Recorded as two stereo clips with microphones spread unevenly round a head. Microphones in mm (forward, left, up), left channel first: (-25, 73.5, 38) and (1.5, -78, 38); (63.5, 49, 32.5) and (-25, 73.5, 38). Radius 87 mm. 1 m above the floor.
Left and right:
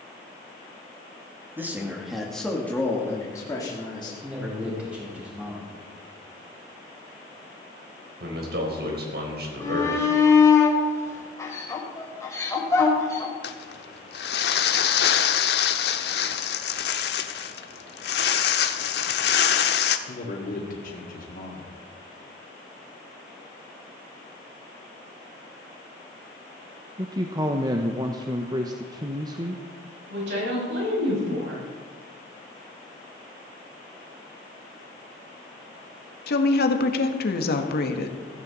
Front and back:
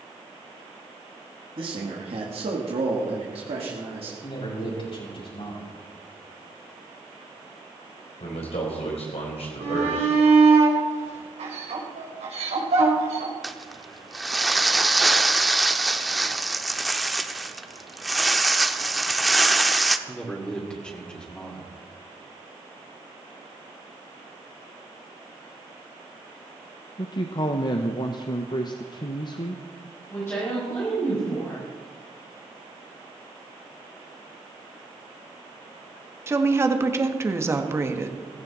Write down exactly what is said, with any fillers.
The singer had so droll an expression on his never lived to change his mind. We must also expunge the verse. He never lived to change his mind. What do you call a man who wants to embrace the chimney sweep? Which I don't blame you for. Show me how the projector is operated.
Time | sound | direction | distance
1.6 | a man speaking | 155° right | 2 m
4.2 | a man speaking | 5° left | 7 m
8.2 | a man speaking | 55° right | 4.5 m
9.6 | a shout | 175° left | 4.5 m
13.4 | crumpling | 75° left | 1.0 m
20.1 | a man speaking | 65° left | 2.5 m
27.0 | a man speaking | 20° right | 1.0 m
30.1 | a woman speaking | 90° right | 7.5 m
36.3 | a woman speaking | 100° left | 1.8 m